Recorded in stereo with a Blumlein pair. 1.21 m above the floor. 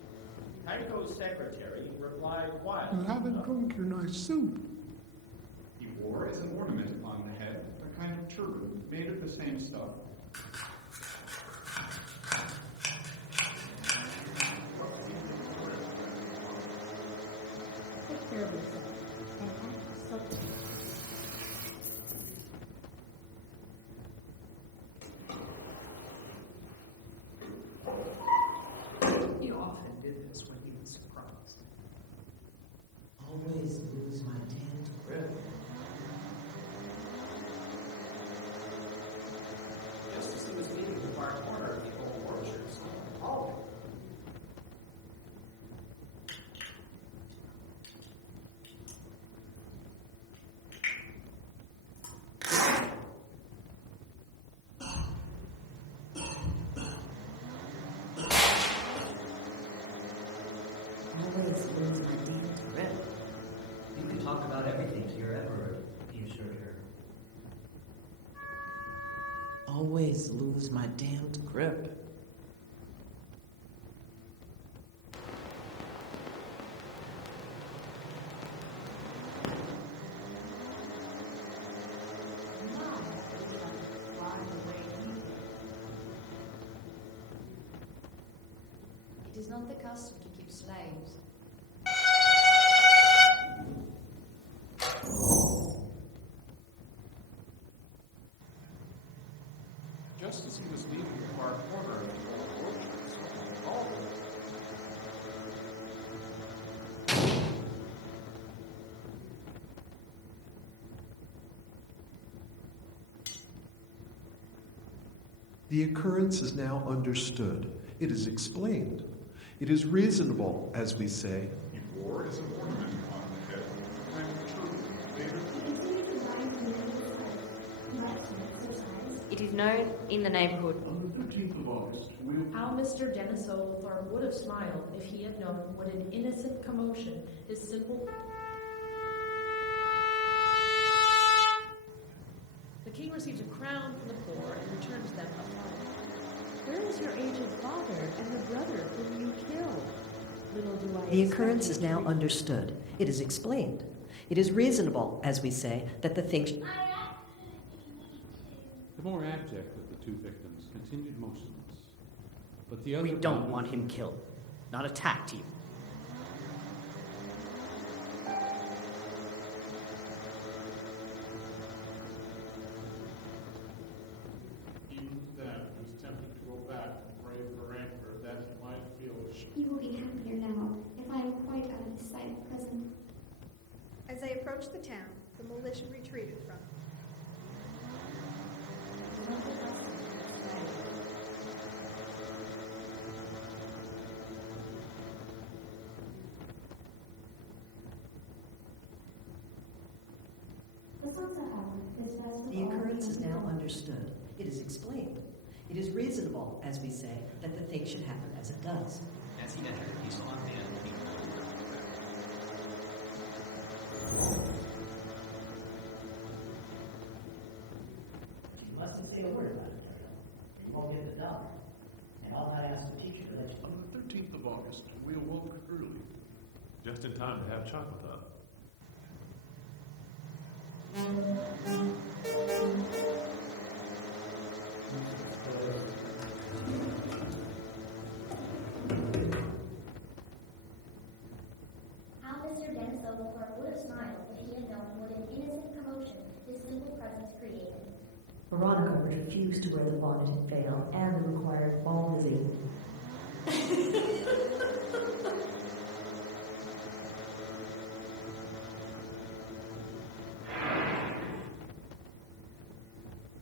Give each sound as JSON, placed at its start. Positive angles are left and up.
{"t": 0.7, "sound": "a man speaking", "azimuth_deg": 55, "distance_m": 0.9}
{"t": 2.9, "sound": "a man speaking", "azimuth_deg": -20, "distance_m": 0.6}
{"t": 5.8, "sound": "a man speaking", "azimuth_deg": -55, "distance_m": 1.1}
{"t": 10.3, "sound": "scissors", "azimuth_deg": 10, "distance_m": 2.0}
{"t": 14.7, "sound": "a man speaking", "azimuth_deg": 65, "distance_m": 3.0}
{"t": 18.1, "sound": "a woman speaking", "azimuth_deg": 15, "distance_m": 0.7}
{"t": 20.3, "sound": "singing", "azimuth_deg": -45, "distance_m": 1.4}
{"t": 21.8, "sound": "keys jangling", "azimuth_deg": 70, "distance_m": 0.9}
{"t": 25.0, "sound": "a drawer", "azimuth_deg": 55, "distance_m": 2.5}
{"t": 29.4, "sound": "a woman speaking", "azimuth_deg": 65, "distance_m": 1.0}
{"t": 33.2, "sound": "a woman speaking", "azimuth_deg": -15, "distance_m": 3.0}
{"t": 40.1, "sound": "a man speaking", "azimuth_deg": 40, "distance_m": 2.5}
{"t": 46.3, "sound": "crushing", "azimuth_deg": 50, "distance_m": 2.5}
{"t": 52.4, "sound": "a zipper", "azimuth_deg": -25, "distance_m": 1.8}
{"t": 54.8, "sound": "a cough", "azimuth_deg": 5, "distance_m": 1.6}
{"t": 58.3, "sound": "a gunshot", "azimuth_deg": 0, "distance_m": 1.5}
{"t": 61.1, "sound": "a woman speaking", "azimuth_deg": -50, "distance_m": 0.9}
{"t": 64.0, "sound": "a man speaking", "azimuth_deg": 35, "distance_m": 3.0}
{"t": 68.3, "sound": "a flute", "azimuth_deg": 10, "distance_m": 2.5}
{"t": 69.7, "sound": "a woman speaking", "azimuth_deg": -45, "distance_m": 0.5}
{"t": 75.1, "sound": "a pop", "azimuth_deg": 25, "distance_m": 1.1}
{"t": 82.5, "sound": "a woman speaking", "azimuth_deg": -45, "distance_m": 1.2}
{"t": 89.2, "sound": "a woman speaking", "azimuth_deg": 10, "distance_m": 1.6}
{"t": 91.9, "sound": "a violin", "azimuth_deg": 15, "distance_m": 0.8}
{"t": 93.4, "sound": "a camera shutter", "azimuth_deg": 30, "distance_m": 2.0}
{"t": 95.0, "sound": "a whoosh", "azimuth_deg": -10, "distance_m": 0.9}
{"t": 100.2, "sound": "a man speaking", "azimuth_deg": 45, "distance_m": 1.0}
{"t": 107.1, "sound": "an explosion", "azimuth_deg": 5, "distance_m": 0.8}
{"t": 113.3, "sound": "cutlery clinking", "azimuth_deg": 60, "distance_m": 0.7}
{"t": 115.7, "sound": "a man speaking", "azimuth_deg": 5, "distance_m": 0.9}
{"t": 121.7, "sound": "a man speaking", "azimuth_deg": 15, "distance_m": 1.9}
{"t": 125.5, "sound": "a woman speaking", "azimuth_deg": -65, "distance_m": 1.7}
{"t": 129.3, "sound": "a woman speaking", "azimuth_deg": 50, "distance_m": 0.5}
{"t": 130.8, "sound": "a man speaking", "azimuth_deg": -65, "distance_m": 1.7}
{"t": 132.5, "sound": "a woman speaking", "azimuth_deg": 45, "distance_m": 1.3}
{"t": 138.1, "sound": "a trumpet", "azimuth_deg": 25, "distance_m": 1.2}
{"t": 142.8, "sound": "a woman speaking", "azimuth_deg": 10, "distance_m": 1.1}
{"t": 146.7, "sound": "a woman speaking", "azimuth_deg": -5, "distance_m": 0.6}
{"t": 151.1, "sound": "a man speaking", "azimuth_deg": 10, "distance_m": 0.6}
{"t": 156.6, "sound": "a child speaking", "azimuth_deg": -5, "distance_m": 2.0}
{"t": 159.0, "sound": "a man speaking", "azimuth_deg": -25, "distance_m": 0.5}
{"t": 163.0, "sound": "a man speaking", "azimuth_deg": -10, "distance_m": 0.6}
{"t": 168.3, "sound": "a piano", "azimuth_deg": -35, "distance_m": 1.7}
{"t": 174.9, "sound": "a man speaking", "azimuth_deg": 5, "distance_m": 2.5}
{"t": 179.6, "sound": "a woman speaking", "azimuth_deg": 30, "distance_m": 2.5}
{"t": 184.1, "sound": "a woman speaking", "azimuth_deg": 5, "distance_m": 0.9}
{"t": 189.0, "sound": "a woman speaking", "azimuth_deg": -55, "distance_m": 1.5}
{"t": 201.0, "sound": "a woman speaking", "azimuth_deg": -65, "distance_m": 1.6}
{"t": 202.5, "sound": "a man speaking", "azimuth_deg": -15, "distance_m": 1.8}
{"t": 209.4, "sound": "a man speaking", "azimuth_deg": 45, "distance_m": 1.4}
{"t": 213.9, "sound": "a whoosh", "azimuth_deg": 65, "distance_m": 2.0}
{"t": 218.5, "sound": "a man speaking", "azimuth_deg": -70, "distance_m": 0.9}
{"t": 223.6, "sound": "a man speaking", "azimuth_deg": -65, "distance_m": 0.5}
{"t": 226.8, "sound": "a man speaking", "azimuth_deg": 55, "distance_m": 0.7}
{"t": 230.9, "sound": "an alarm", "azimuth_deg": -10, "distance_m": 2.0}
{"t": 234.9, "sound": "a man speaking", "azimuth_deg": 70, "distance_m": 2.0}
{"t": 236.2, "sound": "a drawer", "azimuth_deg": 30, "distance_m": 1.4}
{"t": 242.2, "sound": "a woman speaking", "azimuth_deg": 5, "distance_m": 1.9}
{"t": 248.5, "sound": "a woman speaking", "azimuth_deg": -60, "distance_m": 1.1}
{"t": 253.5, "sound": "a giggle", "azimuth_deg": 20, "distance_m": 1.7}
{"t": 260.4, "sound": "a whoosh", "azimuth_deg": -25, "distance_m": 2.5}